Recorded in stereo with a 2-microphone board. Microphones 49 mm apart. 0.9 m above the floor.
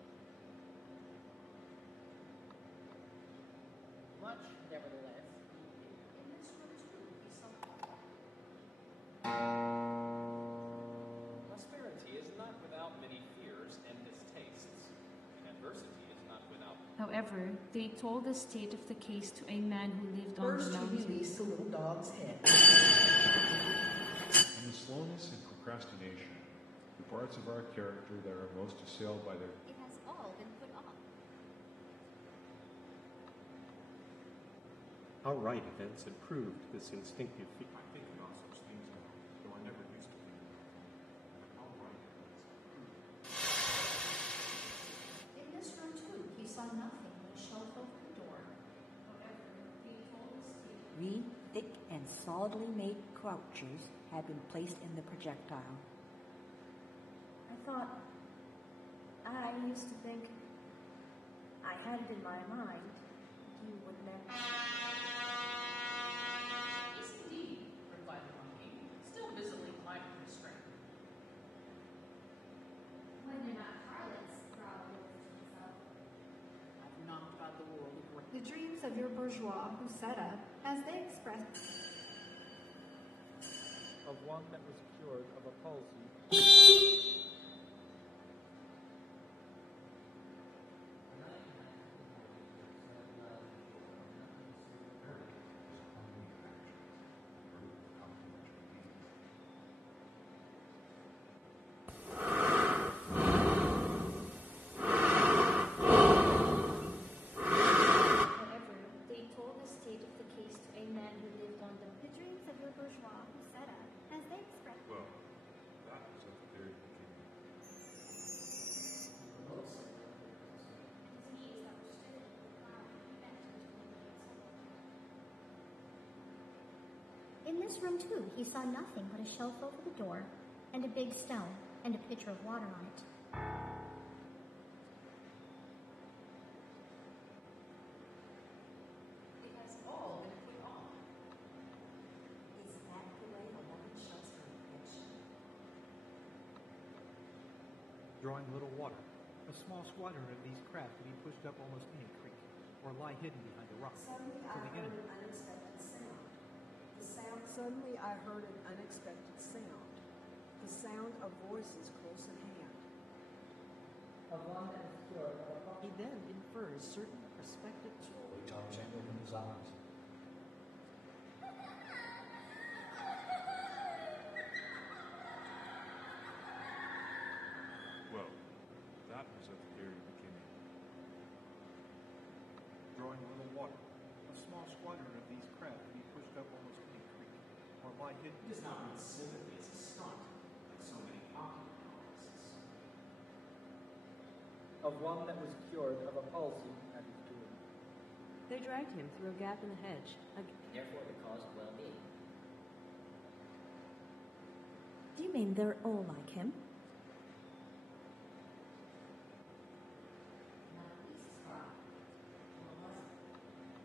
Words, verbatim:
Much, nevertheless. In this one too, he's something. Prosperity is not without many fears and distastes. Adversity is not without. However, they told the state of the case to a man who lived First on the mountain. First, he released the little dog's head. In the slowness and procrastination, the parts of our character that are most assailed by their... It has all been put off. How right events had proved this instinctive feat. I think about such things now, though I never used to think about them. How right events had proved. In this room, too, he saw nothing but a shelf over the door. However, he told us three thick and solidly made crouchers had been placed in the projectile. I thought, I used to think, I had it in my mind, you would never. Yes, indeed, replied the monkey, still busily climbing his string. When they're not harlots, growled himself. I've knocked about the world before. The dreams of your bourgeois who set up, as they expressed, of one that was cured of a palsy. In this room, too, he saw nothing but a shelf over the door, and a big stone, and a pitcher of water on it. It has all been put on. Is that the way a woman shuts her affection? Drawing a little water. A small squadron of these craft to be pushed up almost any creek, or lie hidden behind a rock. Suddenly I heard an unexpected sound. The sound. Suddenly I heard an unexpected sound. The sound of voices close at hand. Of one that is cured. He then infers certain prospective. Slowly, Tom Chang opened his eyes. Well, that was at the very beginning. Drawing a little water. A small squadron of these craft to be pushed up almost any creek, or lie hidden. It does not mean sympathy as a stunt, like so many popular novelists. Of one that was cured of a palsy at his doing. They dragged him through a gap in the hedge. Therefore it caused well-being. Do you mean they're all like him?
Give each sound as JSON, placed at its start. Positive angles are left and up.
{"t": 4.1, "sound": "a man speaking", "side_deg": -30, "distance_m": 1.3}
{"t": 6.1, "sound": "a woman speaking", "side_deg": 20, "distance_m": 4.0}
{"t": 7.6, "sound": "an alarm clock", "side_deg": -60, "distance_m": 1.6}
{"t": 9.2, "sound": "a guitar", "side_deg": 15, "distance_m": 5.0}
{"t": 11.5, "sound": "a man speaking", "side_deg": -45, "distance_m": 2.5}
{"t": 17.0, "sound": "a woman speaking", "side_deg": -10, "distance_m": 0.9}
{"t": 20.4, "sound": "a woman speaking", "side_deg": -20, "distance_m": 3.5}
{"t": 22.4, "sound": "a bell", "side_deg": 30, "distance_m": 0.5}
{"t": 24.5, "sound": "a man speaking", "side_deg": 10, "distance_m": 0.9}
{"t": 29.7, "sound": "a woman speaking", "side_deg": -25, "distance_m": 1.3}
{"t": 35.2, "sound": "a man speaking", "side_deg": 5, "distance_m": 0.7}
{"t": 37.7, "sound": "a man speaking", "side_deg": -55, "distance_m": 2.5}
{"t": 41.6, "sound": "a man speaking", "side_deg": -5, "distance_m": 6.0}
{"t": 43.2, "sound": "a splash", "side_deg": 20, "distance_m": 0.6}
{"t": 45.4, "sound": "a woman speaking", "side_deg": 5, "distance_m": 5.0}
{"t": 49.0, "sound": "a woman speaking", "side_deg": 25, "distance_m": 8.0}
{"t": 51.0, "sound": "a woman speaking", "side_deg": 40, "distance_m": 0.7}
{"t": 57.5, "sound": "a woman speaking", "side_deg": 60, "distance_m": 1.6}
{"t": 64.3, "sound": "a trumpet", "side_deg": -15, "distance_m": 5.0}
{"t": 66.9, "sound": "a woman speaking", "side_deg": 15, "distance_m": 5.0}
{"t": 73.2, "sound": "a woman speaking", "side_deg": 5, "distance_m": 7.0}
{"t": 76.8, "sound": "a woman speaking", "side_deg": 40, "distance_m": 2.5}
{"t": 78.3, "sound": "a woman speaking", "side_deg": -50, "distance_m": 1.6}
{"t": 81.5, "sound": "a bell", "side_deg": 40, "distance_m": 1.3}
{"t": 84.0, "sound": "a man speaking", "side_deg": -25, "distance_m": 0.5}
{"t": 86.3, "sound": "a car horn", "side_deg": -10, "distance_m": 2.0}
{"t": 91.1, "sound": "a man speaking", "side_deg": 55, "distance_m": 3.5}
{"t": 95.0, "sound": "a man speaking", "side_deg": 30, "distance_m": 4.5}
{"t": 101.9, "sound": "breathing", "side_deg": -40, "distance_m": 0.8}
{"t": 108.4, "sound": "a woman speaking", "side_deg": -10, "distance_m": 3.0}
{"t": 112.0, "sound": "a woman speaking", "side_deg": 35, "distance_m": 1.5}
{"t": 114.9, "sound": "a man speaking", "side_deg": -50, "distance_m": 2.5}
{"t": 117.6, "sound": "a chime", "side_deg": -55, "distance_m": 0.9}
{"t": 119.2, "sound": "a man speaking", "side_deg": 30, "distance_m": 9.0}
{"t": 121.0, "sound": "a woman speaking", "side_deg": -20, "distance_m": 6.0}
{"t": 127.5, "sound": "a woman speaking", "side_deg": 35, "distance_m": 0.8}
{"t": 133.3, "sound": "a piano", "side_deg": -25, "distance_m": 1.2}
{"t": 139.4, "sound": "a woman speaking", "side_deg": 55, "distance_m": 3.0}
{"t": 142.6, "sound": "a woman speaking", "side_deg": 40, "distance_m": 3.5}
{"t": 148.2, "sound": "a man speaking", "side_deg": 35, "distance_m": 0.6}
{"t": 153.9, "sound": "a woman speaking", "side_deg": 30, "distance_m": 6.0}
{"t": 157.5, "sound": "a woman speaking", "side_deg": 30, "distance_m": 1.1}
{"t": 164.3, "sound": "a man speaking", "side_deg": -50, "distance_m": 4.0}
{"t": 165.8, "sound": "a man speaking", "side_deg": -20, "distance_m": 0.8}
{"t": 168.0, "sound": "a man speaking", "side_deg": 20, "distance_m": 3.0}
{"t": 171.4, "sound": "laughter", "side_deg": 10, "distance_m": 3.5}
{"t": 178.1, "sound": "a man speaking", "side_deg": 10, "distance_m": 0.7}
{"t": 183.0, "sound": "a man speaking", "side_deg": -45, "distance_m": 1.2}
{"t": 188.4, "sound": "a man speaking", "side_deg": 0, "distance_m": 7.0}
{"t": 194.8, "sound": "a man speaking", "side_deg": -35, "distance_m": 2.5}
{"t": 198.5, "sound": "a woman speaking", "side_deg": 30, "distance_m": 0.6}
{"t": 200.6, "sound": "a man speaking", "side_deg": -15, "distance_m": 3.5}
{"t": 205.2, "sound": "a woman speaking", "side_deg": -30, "distance_m": 0.7}
{"t": 210.7, "sound": "a woman speaking", "side_deg": 60, "distance_m": 7.0}